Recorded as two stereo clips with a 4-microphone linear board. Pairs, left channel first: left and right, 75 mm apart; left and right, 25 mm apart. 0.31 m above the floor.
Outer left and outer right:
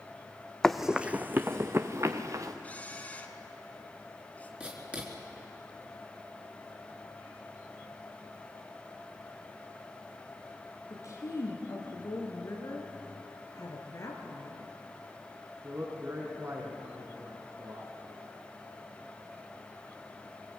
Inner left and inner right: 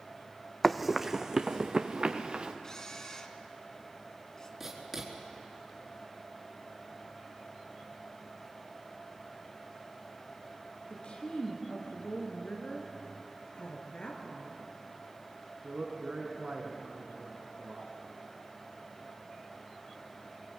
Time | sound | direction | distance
0.6 | running footsteps | 5° left (ahead or behind) | 0.7 m
2.6 | a camera shutter | 20° left (ahead or behind) | 1.8 m
4.6 | writing | 20° right (ahead or behind) | 3.5 m
10.9 | a woman speaking | 45° left (ahead or behind) | 4.5 m
15.6 | a man speaking | 35° right (ahead or behind) | 3.5 m